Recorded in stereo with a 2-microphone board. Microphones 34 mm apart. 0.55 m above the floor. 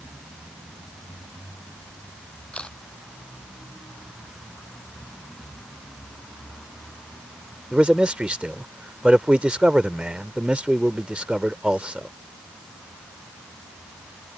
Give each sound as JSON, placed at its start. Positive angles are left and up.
{"t": 2.5, "sound": "a camera shutter", "side_deg": 30}
{"t": 7.7, "sound": "a man speaking", "side_deg": -30}